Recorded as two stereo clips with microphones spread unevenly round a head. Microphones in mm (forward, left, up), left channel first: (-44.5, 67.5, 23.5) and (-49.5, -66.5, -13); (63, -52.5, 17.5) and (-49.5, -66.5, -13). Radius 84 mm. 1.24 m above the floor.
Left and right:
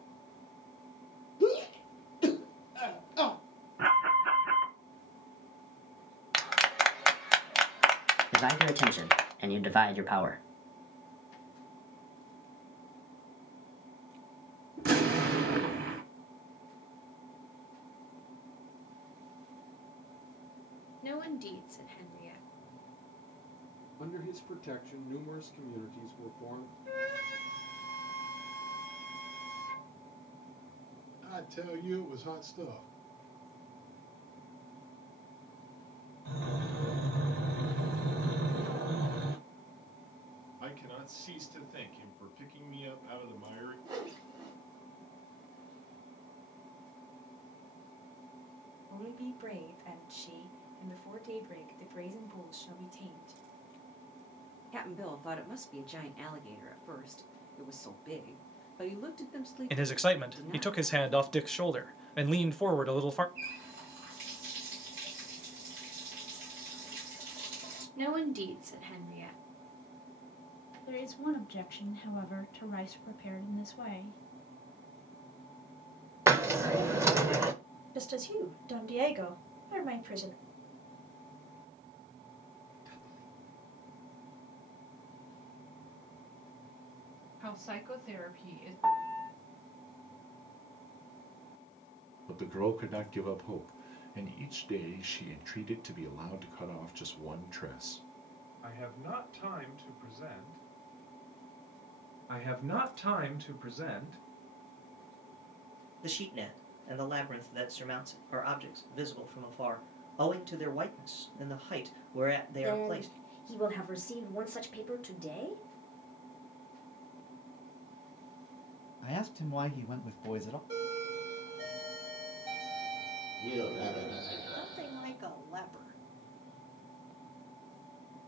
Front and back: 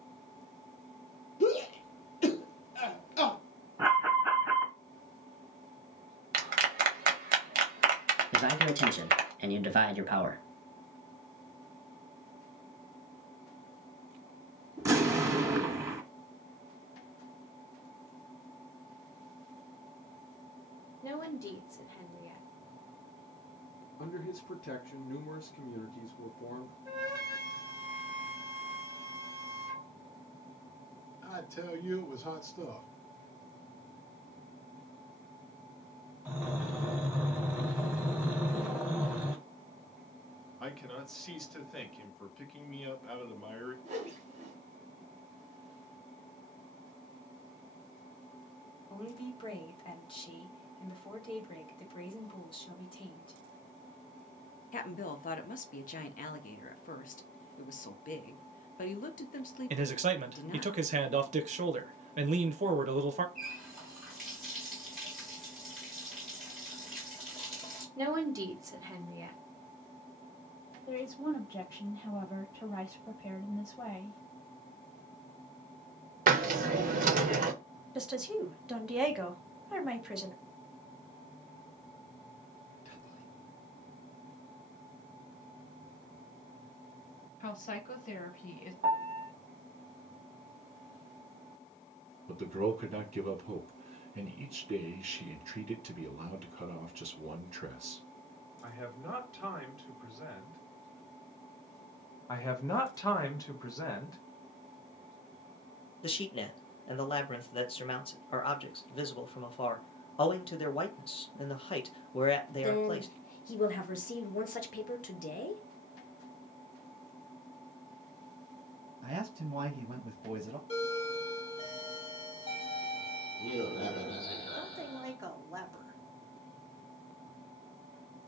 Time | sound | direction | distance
1.4 | a shout | 20° left | 0.6 m
3.8 | an alarm | 105° right | 1.6 m
6.3 | a clap | 170° left | 0.7 m
8.3 | a man speaking | 170° right | 0.9 m
14.8 | an explosion | 100° right | 2.0 m
21.0 | a woman speaking | 85° left | 0.7 m
24.0 | a man speaking | 30° left | 0.5 m
26.9 | a flute | 110° right | 1.4 m
31.2 | a man speaking | 65° right | 1.7 m
36.2 | breathing | 85° right | 2 m
40.6 | a man speaking | 85° right | 1.3 m
43.9 | a whoosh | 150° right | 1.1 m
48.9 | a woman speaking | 40° right | 1.6 m
54.7 | a woman speaking | 5° right | 0.6 m
59.7 | a man speaking | straight behind | 0.6 m
63.4 | a running tap | 80° right | 1.8 m
68.0 | a woman speaking | 115° right | 1.3 m
70.9 | a woman speaking | 75° left | 0.8 m
76.3 | a hiss | 170° right | 0.7 m
78.0 | a woman speaking | 95° right | 1.3 m
82.8 | whispering | 25° right | 1.8 m
87.4 | a woman speaking | 10° right | 1.1 m
88.8 | a piano | 170° right | 1.0 m
92.3 | a man speaking | 155° right | 1.4 m
98.6 | a man speaking | 90° right | 1.6 m
102.3 | a man speaking | 55° right | 0.9 m
106.0 | a man speaking | 40° right | 0.9 m
112.6 | a woman speaking | 5° right | 0.9 m
119.0 | a man speaking | 145° left | 0.6 m
120.7 | a doorbell | 35° right | 1.3 m
124.6 | a woman speaking | 115° right | 1.3 m